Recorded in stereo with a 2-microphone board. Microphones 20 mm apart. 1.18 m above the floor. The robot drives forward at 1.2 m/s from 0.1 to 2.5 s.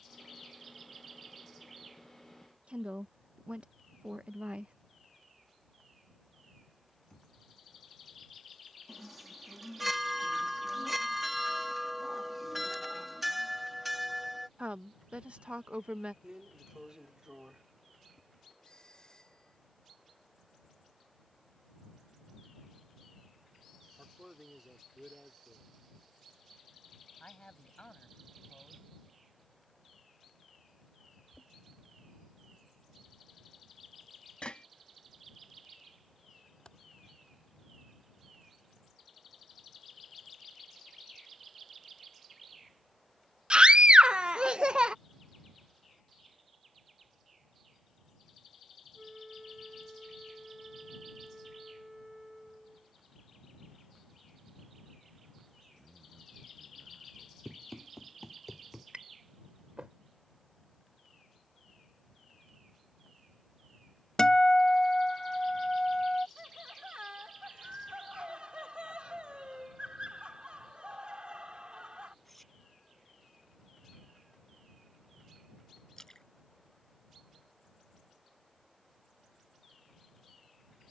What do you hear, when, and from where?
2.7 s a woman speaking: 85° right
7.1 s knocking: 40° left (ahead or behind)
8.9 s a chime: 5° right (ahead or behind)
14.6 s a woman speaking: 85° right
16.2 s a drawer: 45° right (ahead or behind)
18.6 s a doorbell: 40° left (ahead or behind)
24.0 s a man speaking: 20° right (ahead or behind)
27.2 s a man speaking: 85° left
31.3 s knocking: 60° left (ahead or behind)
36.6 s typing on a keyboard: 45° left (ahead or behind)
43.5 s a scream: 55° right (ahead or behind)
49.0 s a flute: 15° right (ahead or behind)
55.7 s a man speaking: 15° right (ahead or behind)
57.5 s running footsteps: 5° right (ahead or behind); by 58.8 s 20° right (ahead or behind)
58.9 s tapping: 55° right (ahead or behind)
64.2 s a guitar: 35° left (ahead or behind)
66.4 s laughter: 65° right (ahead or behind)
72.2 s cutlery clinking: 5° left (ahead or behind)
76.0 s a splash: 25° left (ahead or behind)